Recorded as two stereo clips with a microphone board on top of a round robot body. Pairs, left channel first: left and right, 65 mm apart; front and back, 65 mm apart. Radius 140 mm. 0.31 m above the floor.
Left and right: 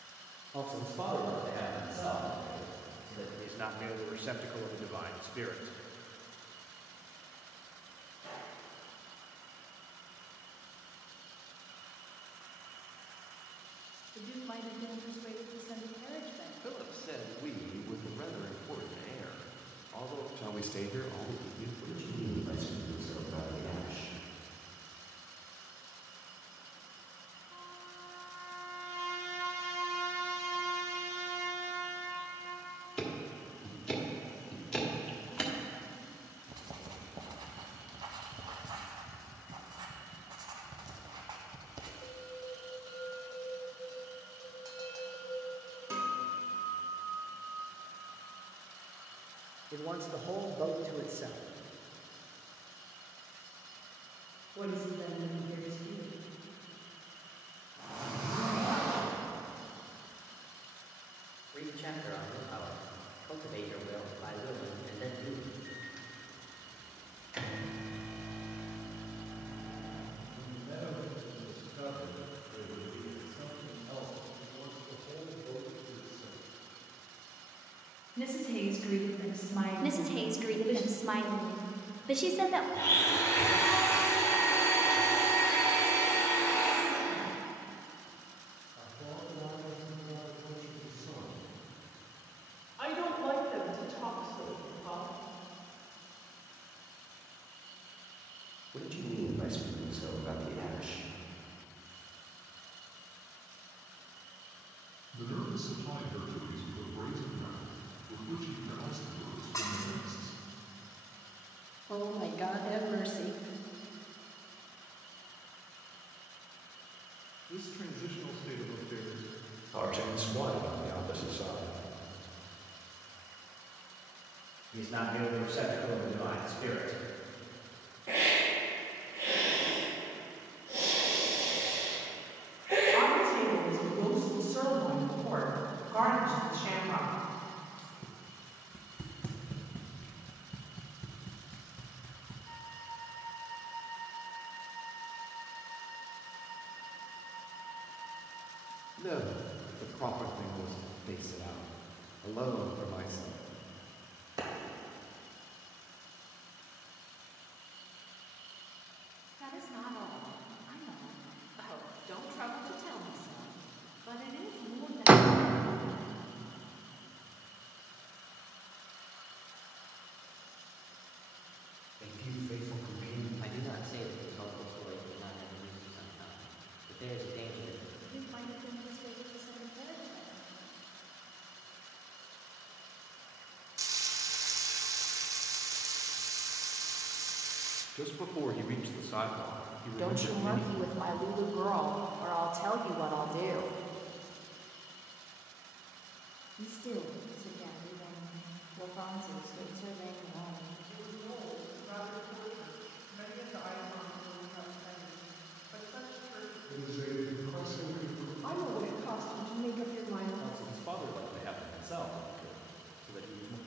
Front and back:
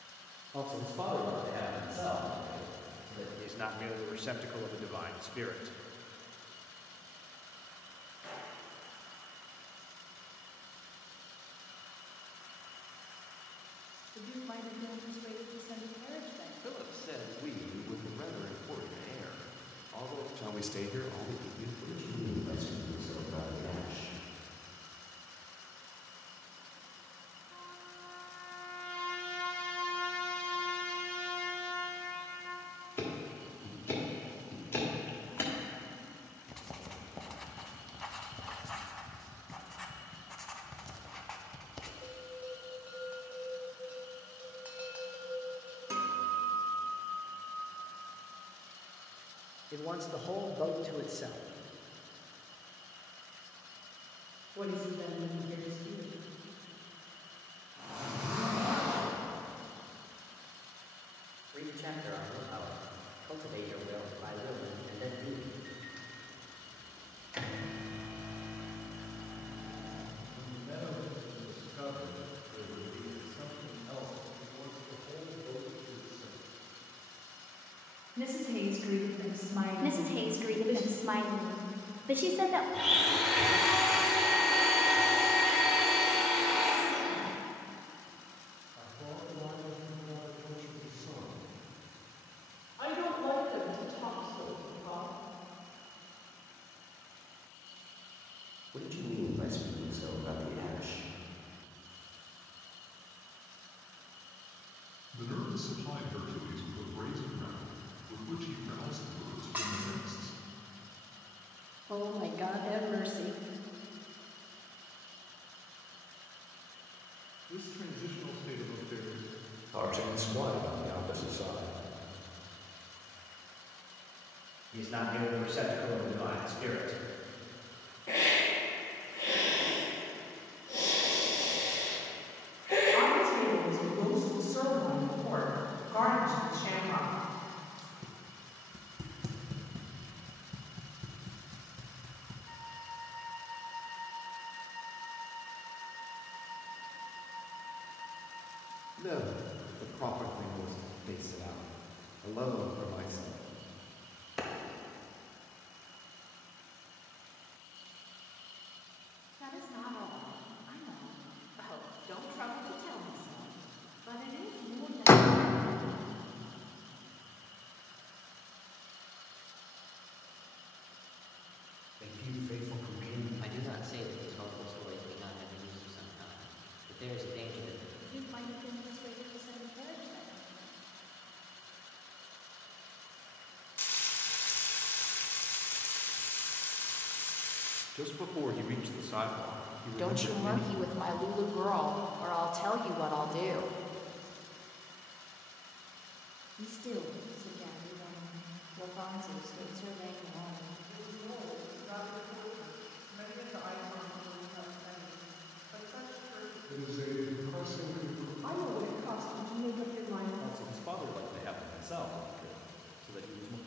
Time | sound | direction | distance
0.5 | a man speaking | 130° right | 1.0 m
3.4 | a man speaking | 115° right | 0.9 m
8.2 | a gunshot | 110° right | 1.8 m
14.2 | a woman speaking | 40° left | 1.2 m
16.6 | a woman speaking | 45° left | 0.9 m
20.4 | a man speaking | 75° left | 0.9 m
21.8 | a man speaking | 55° right | 1.8 m
27.5 | a trumpet | 70° right | 1.5 m
33.0 | ticking | 15° left | 1.5 m
36.5 | writing | 85° right | 0.6 m
42.0 | a bell | 115° right | 0.9 m
45.9 | a guitar | 140° right | 1.4 m
49.7 | a man speaking | 85° right | 1.0 m
54.5 | a woman speaking | 130° right | 1.8 m
57.8 | a zipper | 105° right | 2.5 m
61.5 | a man speaking | 155° left | 1.5 m
65.7 | a microwave | 140° right | 1.2 m
70.2 | a man speaking | 90° right | 2 m
74.4 | a man speaking | 110° right | 3 m
78.2 | a woman speaking | 150° left | 1.2 m
79.8 | a woman speaking | 170° right | 1.0 m
82.7 | a blender | 95° left | 1.4 m
88.8 | a man speaking | 90° right | 2.5 m
92.8 | a woman speaking | 5° right | 2.5 m
98.7 | a man speaking | 160° right | 1.5 m
105.1 | a man speaking | 90° right | 2 m
109.5 | dishes clattering | 120° left | 1.0 m
111.9 | a woman speaking | 140° left | 1.1 m
117.5 | a man speaking | 40° left | 1.0 m
119.7 | a man speaking | 155° right | 1.4 m
124.7 | a man speaking | 105° right | 3 m
128.1 | a hiss | 45° right | 2.5 m
132.9 | a woman speaking | 40° right | 2.5 m
137.8 | tape being pulled | 155° left | 0.7 m
142.5 | a flute | 50° left | 0.9 m
149.0 | a man speaking | 35° left | 1.2 m
154.4 | a clap | 90° right | 1.4 m
159.4 | a woman speaking | 25° right | 1.3 m
165.1 | a door slam | 30° right | 0.7 m
172.0 | a man speaking | 130° right | 1.9 m
173.4 | a man speaking | 100° left | 1.2 m
178.0 | a woman speaking | 75° right | 1.4 m
183.8 | frying | 60° right | 0.5 m
187.9 | a man speaking | 130° left | 0.9 m
190.0 | a woman speaking | 80° right | 1.0 m
196.6 | a woman speaking | 75° left | 0.9 m
200.9 | a woman speaking | 150° right | 2.5 m
206.7 | a man speaking | 130° right | 2.5 m
208.4 | a woman speaking | 170° left | 1.2 m
210.4 | a man speaking | 130° right | 0.9 m